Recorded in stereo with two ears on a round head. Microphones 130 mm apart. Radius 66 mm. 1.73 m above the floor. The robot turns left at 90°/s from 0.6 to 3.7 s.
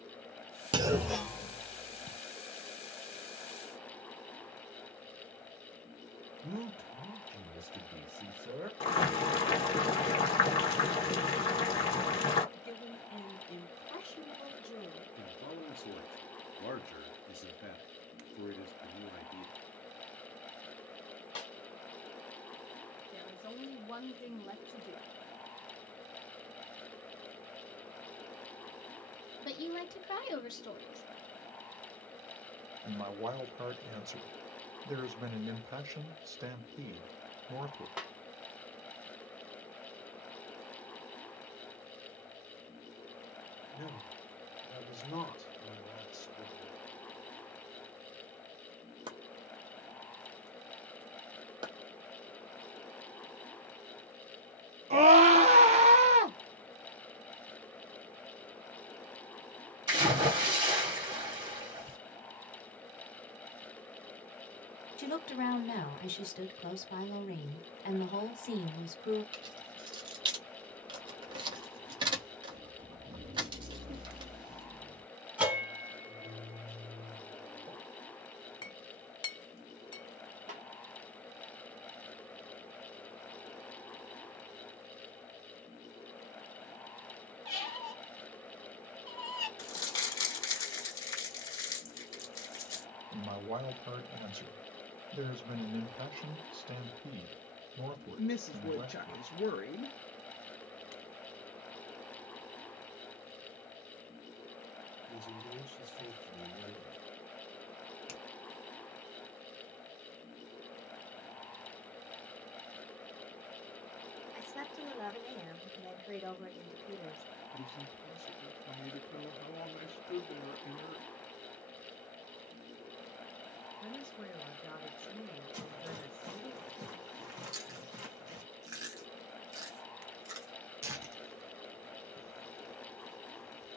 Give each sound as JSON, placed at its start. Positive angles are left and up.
{"t": 0.7, "sound": "a clunk", "side_deg": -35, "distance_m": 0.5}
{"t": 6.4, "sound": "a man speaking", "side_deg": -20, "distance_m": 1.7}
{"t": 8.8, "sound": "boiling", "side_deg": 35, "distance_m": 1.9}
{"t": 12.6, "sound": "a woman speaking", "side_deg": 35, "distance_m": 1.8}
{"t": 15.2, "sound": "a man speaking", "side_deg": 65, "distance_m": 0.8}
{"t": 21.4, "sound": "a snare drum", "side_deg": 35, "distance_m": 1.7}
{"t": 23.1, "sound": "a woman speaking", "side_deg": 10, "distance_m": 0.9}
{"t": 29.4, "sound": "a woman speaking", "side_deg": 30, "distance_m": 1.2}
{"t": 32.8, "sound": "a man speaking", "side_deg": -25, "distance_m": 0.8}
{"t": 38.0, "sound": "a snare drum", "side_deg": -5, "distance_m": 0.8}
{"t": 43.7, "sound": "a man speaking", "side_deg": 25, "distance_m": 1.7}
{"t": 49.1, "sound": "chopping", "side_deg": -30, "distance_m": 0.8}
{"t": 54.9, "sound": "a scream", "side_deg": -45, "distance_m": 0.9}
{"t": 59.9, "sound": "a splash", "side_deg": -30, "distance_m": 1.6}
{"t": 65.0, "sound": "a woman speaking", "side_deg": 55, "distance_m": 1.2}
{"t": 69.3, "sound": "keys jangling", "side_deg": -30, "distance_m": 0.9}
{"t": 75.4, "sound": "a bell", "side_deg": -10, "distance_m": 1.5}
{"t": 78.6, "sound": "a clink", "side_deg": 30, "distance_m": 1.0}
{"t": 80.5, "sound": "a snare drum", "side_deg": -50, "distance_m": 0.8}
{"t": 87.5, "sound": "a squeak", "side_deg": 25, "distance_m": 1.5}
{"t": 89.6, "sound": "crumpling", "side_deg": 25, "distance_m": 1.5}
{"t": 93.1, "sound": "a man speaking", "side_deg": -35, "distance_m": 1.3}
{"t": 98.2, "sound": "a woman speaking", "side_deg": 75, "distance_m": 0.5}
{"t": 105.1, "sound": "a man speaking", "side_deg": 35, "distance_m": 1.8}
{"t": 108.1, "sound": "a finger snap", "side_deg": 40, "distance_m": 1.6}
{"t": 114.3, "sound": "a woman speaking", "side_deg": 0, "distance_m": 0.8}
{"t": 117.5, "sound": "a man speaking", "side_deg": 45, "distance_m": 0.9}
{"t": 123.8, "sound": "a woman speaking", "side_deg": 10, "distance_m": 1.3}
{"t": 125.5, "sound": "a rattle", "side_deg": -25, "distance_m": 1.5}
{"t": 127.4, "sound": "chewing", "side_deg": -25, "distance_m": 1.3}
{"t": 130.8, "sound": "tearing paper", "side_deg": -20, "distance_m": 0.6}